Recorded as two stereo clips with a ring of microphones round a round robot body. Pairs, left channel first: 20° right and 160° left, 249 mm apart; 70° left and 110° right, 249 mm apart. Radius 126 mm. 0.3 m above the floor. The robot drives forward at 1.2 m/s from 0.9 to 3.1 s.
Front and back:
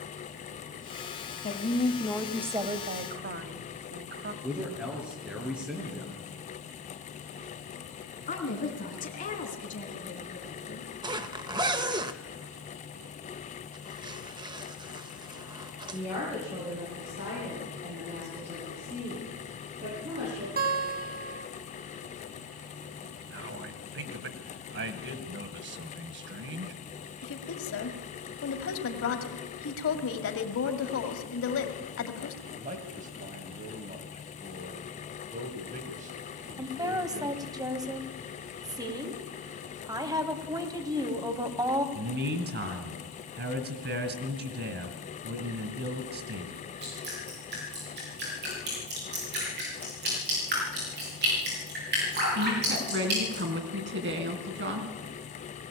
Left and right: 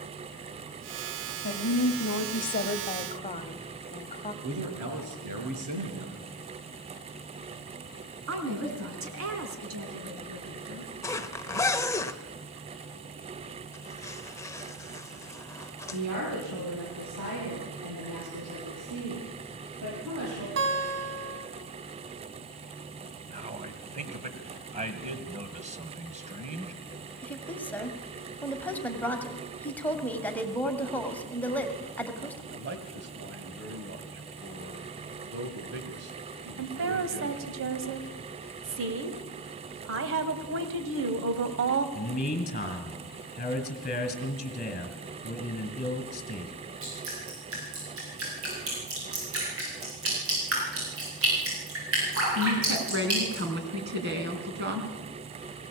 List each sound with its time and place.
1.4 s a woman speaking: 35° left, 1.8 m; by 4.3 s 125° left, 1.4 m
4.4 s a man speaking: 115° right, 5 m
8.3 s a woman speaking: 80° right, 4 m
11.0 s a zipper: 125° left, 1.0 m
15.9 s a woman speaking: 135° right, 9.5 m
20.6 s a guitar: 150° right, 2.5 m
23.3 s a man speaking: 170° right, 1.9 m
27.2 s a woman speaking: 15° right, 2 m
32.5 s a man speaking: 150° right, 2 m
36.6 s a woman speaking: 130° right, 1.9 m
42.0 s a man speaking: 125° left, 2.5 m
46.8 s dripping: 150° right, 9 m
52.4 s a woman speaking: 160° right, 3.5 m